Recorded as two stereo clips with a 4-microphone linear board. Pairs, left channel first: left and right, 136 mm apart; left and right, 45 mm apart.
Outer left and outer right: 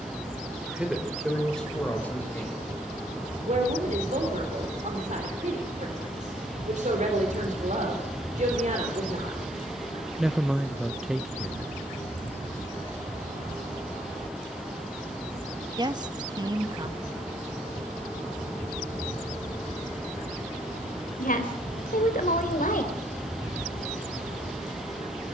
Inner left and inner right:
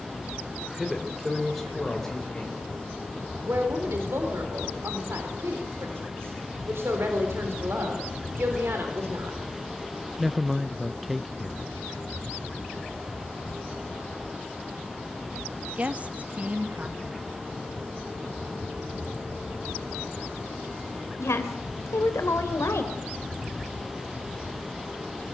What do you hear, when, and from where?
0.7 s a man speaking: 10° right (ahead or behind), 3 m; by 2.6 s 15° left (ahead or behind), 5 m
3.5 s a woman speaking: 65° right (ahead or behind), 3.5 m
10.2 s a man speaking: 5° right (ahead or behind), 0.6 m
15.7 s a woman speaking: 30° right (ahead or behind), 1.4 m
21.2 s a woman speaking: 85° left, 4 m